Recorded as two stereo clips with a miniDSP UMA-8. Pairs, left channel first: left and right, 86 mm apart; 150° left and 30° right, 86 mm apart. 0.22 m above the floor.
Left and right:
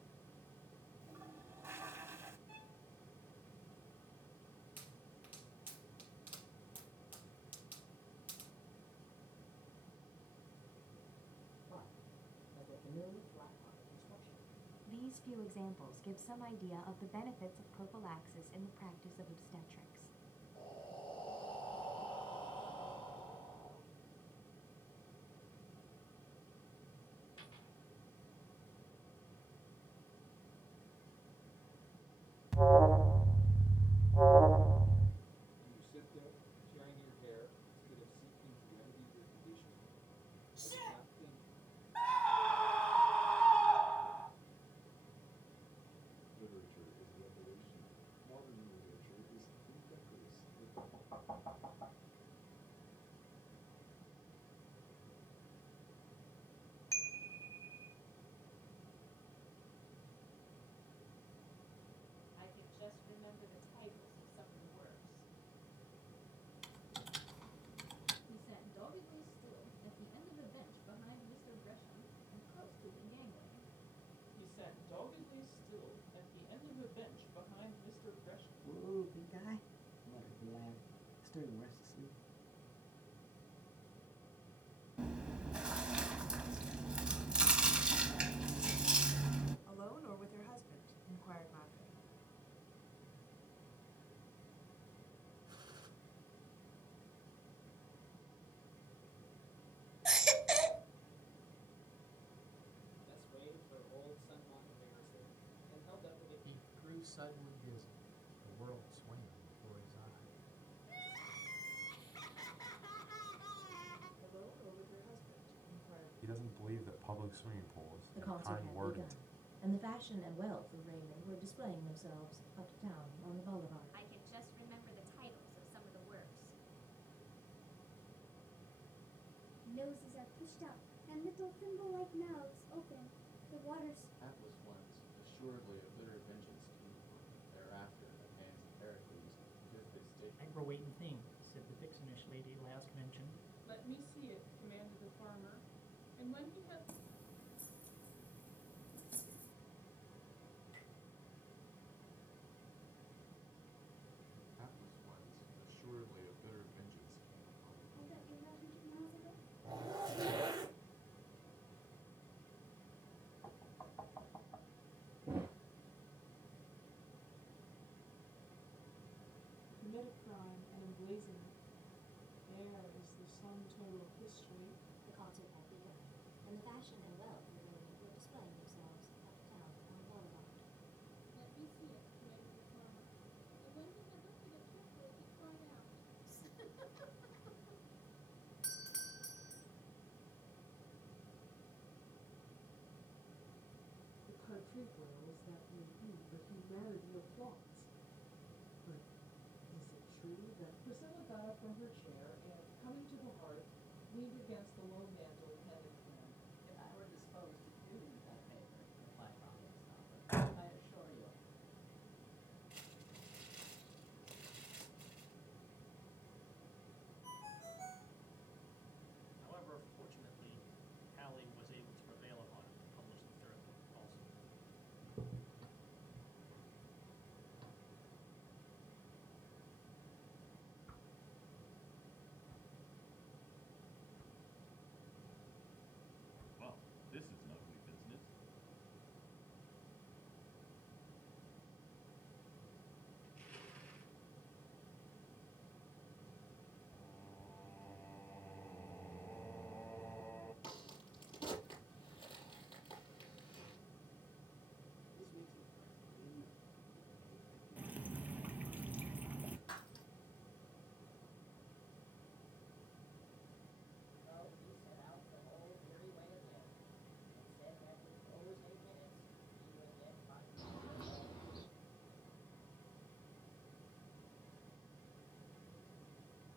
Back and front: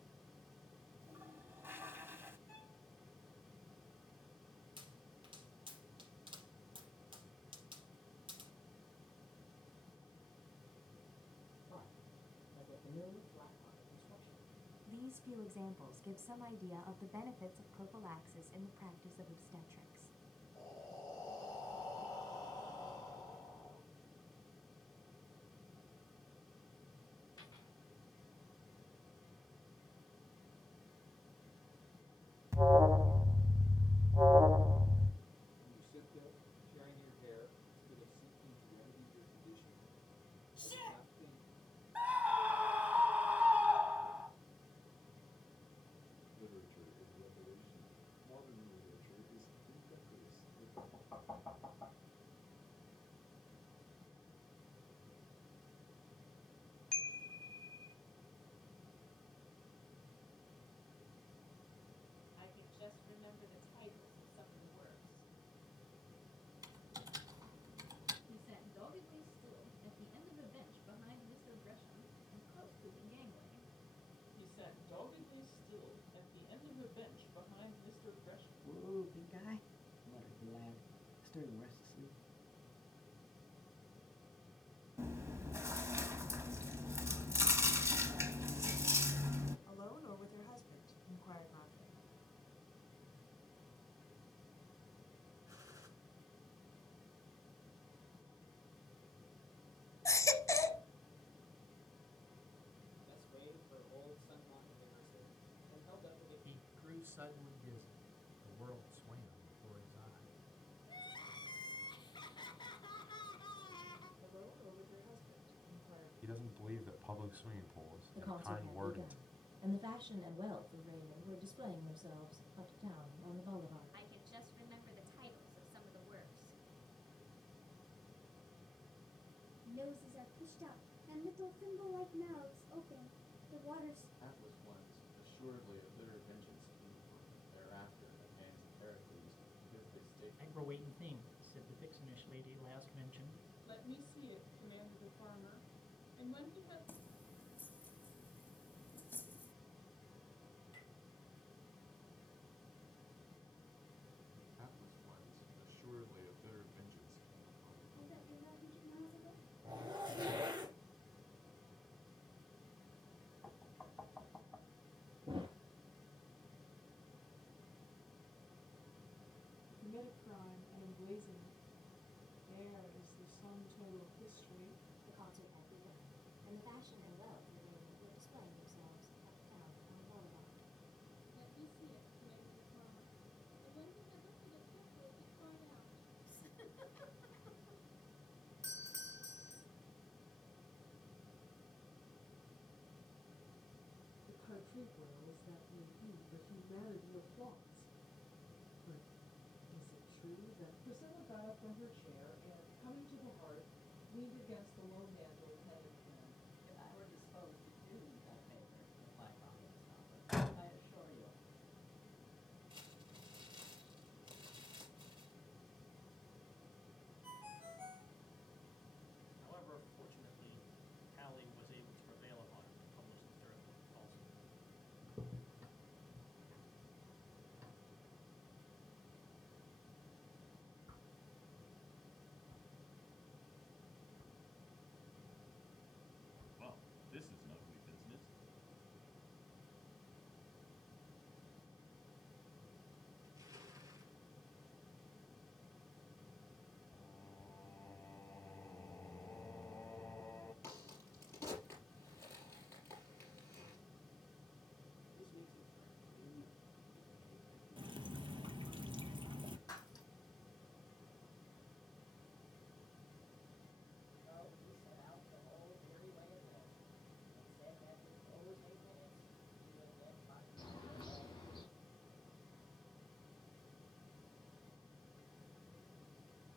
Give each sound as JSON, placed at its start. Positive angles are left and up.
{"t": 1.0, "sound": "a toilet flushing", "azimuth_deg": -65, "distance_m": 0.7}
{"t": 2.5, "sound": "a violin", "azimuth_deg": 100, "distance_m": 4.5}
{"t": 4.8, "sound": "a pop", "azimuth_deg": -20, "distance_m": 3.0}
{"t": 11.7, "sound": "a man speaking", "azimuth_deg": 125, "distance_m": 6.0}
{"t": 14.9, "sound": "a woman speaking", "azimuth_deg": 20, "distance_m": 1.7}
{"t": 20.6, "sound": "breathing", "azimuth_deg": 105, "distance_m": 7.5}
{"t": 27.4, "sound": "a dropped coin", "azimuth_deg": 110, "distance_m": 8.0}
{"t": 32.5, "sound": "an alarm", "azimuth_deg": -5, "distance_m": 0.7}
{"t": 35.6, "sound": "a man speaking", "azimuth_deg": 100, "distance_m": 6.0}
{"t": 40.6, "sound": "a shout", "azimuth_deg": 125, "distance_m": 6.5}
{"t": 42.0, "sound": "a scream", "azimuth_deg": 30, "distance_m": 1.2}
{"t": 46.4, "sound": "a man speaking", "azimuth_deg": 100, "distance_m": 4.5}
{"t": 50.8, "sound": "knocking", "azimuth_deg": 75, "distance_m": 3.5}
{"t": 56.9, "sound": "a chime", "azimuth_deg": 85, "distance_m": 1.9}
{"t": 62.4, "sound": "a woman speaking", "azimuth_deg": 125, "distance_m": 5.0}
{"t": 66.6, "sound": "typing on a keyboard", "azimuth_deg": -5, "distance_m": 1.3}
{"t": 68.3, "sound": "a woman speaking", "azimuth_deg": 50, "distance_m": 2.5}
{"t": 74.4, "sound": "a woman speaking", "azimuth_deg": 120, "distance_m": 4.5}
{"t": 78.6, "sound": "a man speaking", "azimuth_deg": 90, "distance_m": 1.4}
{"t": 85.0, "sound": "chewing", "azimuth_deg": -20, "distance_m": 1.0}
{"t": 89.7, "sound": "a woman speaking", "azimuth_deg": 150, "distance_m": 1.4}
{"t": 95.5, "sound": "a gunshot", "azimuth_deg": -70, "distance_m": 3.0}
{"t": 100.0, "sound": "a baby crying", "azimuth_deg": -170, "distance_m": 0.9}
{"t": 103.1, "sound": "a man speaking", "azimuth_deg": 110, "distance_m": 6.0}
{"t": 106.5, "sound": "a man speaking", "azimuth_deg": -85, "distance_m": 1.5}
{"t": 110.9, "sound": "crying", "azimuth_deg": 130, "distance_m": 1.1}
{"t": 114.2, "sound": "a woman speaking", "azimuth_deg": -45, "distance_m": 4.0}
{"t": 116.2, "sound": "a man speaking", "azimuth_deg": -85, "distance_m": 1.1}
{"t": 118.2, "sound": "a woman speaking", "azimuth_deg": -35, "distance_m": 3.0}
{"t": 123.9, "sound": "a woman speaking", "azimuth_deg": -35, "distance_m": 2.5}
{"t": 129.7, "sound": "a woman speaking", "azimuth_deg": 25, "distance_m": 3.0}
{"t": 134.2, "sound": "a man speaking", "azimuth_deg": 115, "distance_m": 7.5}
{"t": 140.4, "sound": "a man speaking", "azimuth_deg": 35, "distance_m": 2.0}
{"t": 143.7, "sound": "a woman speaking", "azimuth_deg": 125, "distance_m": 3.5}
{"t": 146.9, "sound": "keys jangling", "azimuth_deg": 125, "distance_m": 0.8}
{"t": 150.7, "sound": "tapping", "azimuth_deg": 120, "distance_m": 6.5}
{"t": 154.6, "sound": "a man speaking", "azimuth_deg": -60, "distance_m": 1.9}
{"t": 157.9, "sound": "a woman speaking", "azimuth_deg": 105, "distance_m": 5.0}
{"t": 159.6, "sound": "a zipper", "azimuth_deg": -50, "distance_m": 3.0}
{"t": 163.4, "sound": "knocking", "azimuth_deg": 75, "distance_m": 1.4}
{"t": 165.3, "sound": "a thud", "azimuth_deg": -30, "distance_m": 2.0}
{"t": 169.7, "sound": "a woman speaking", "azimuth_deg": 90, "distance_m": 5.5}
{"t": 175.1, "sound": "a woman speaking", "azimuth_deg": -60, "distance_m": 4.0}
{"t": 181.3, "sound": "a woman speaking", "azimuth_deg": 130, "distance_m": 6.0}
{"t": 186.3, "sound": "a giggle", "azimuth_deg": 90, "distance_m": 1.5}
{"t": 188.6, "sound": "a doorbell", "azimuth_deg": 10, "distance_m": 2.5}
{"t": 194.3, "sound": "a woman speaking", "azimuth_deg": 125, "distance_m": 5.5}
{"t": 200.8, "sound": "a woman speaking", "azimuth_deg": 100, "distance_m": 5.0}
{"t": 206.7, "sound": "a man speaking", "azimuth_deg": 95, "distance_m": 1.8}
{"t": 210.3, "sound": "a door slam", "azimuth_deg": 65, "distance_m": 0.7}
{"t": 212.7, "sound": "crumpling", "azimuth_deg": -15, "distance_m": 4.5}
{"t": 217.2, "sound": "a ringtone", "azimuth_deg": 40, "distance_m": 2.5}
{"t": 219.4, "sound": "a man speaking", "azimuth_deg": 105, "distance_m": 2.0}
{"t": 225.0, "sound": "a crack", "azimuth_deg": -85, "distance_m": 1.2}
{"t": 230.9, "sound": "a whoosh", "azimuth_deg": 10, "distance_m": 1.8}
{"t": 236.6, "sound": "a man speaking", "azimuth_deg": 50, "distance_m": 1.1}
{"t": 243.2, "sound": "crushing", "azimuth_deg": 15, "distance_m": 2.0}
{"t": 246.9, "sound": "singing", "azimuth_deg": 125, "distance_m": 0.6}
{"t": 250.6, "sound": "a crack", "azimuth_deg": 95, "distance_m": 5.0}
{"t": 255.1, "sound": "a man speaking", "azimuth_deg": 125, "distance_m": 4.5}
{"t": 257.8, "sound": "dripping", "azimuth_deg": -20, "distance_m": 0.8}
{"t": 259.7, "sound": "breaking glass", "azimuth_deg": 105, "distance_m": 3.0}
{"t": 264.2, "sound": "a man speaking", "azimuth_deg": 105, "distance_m": 8.0}
{"t": 270.6, "sound": "a bird", "azimuth_deg": 125, "distance_m": 6.0}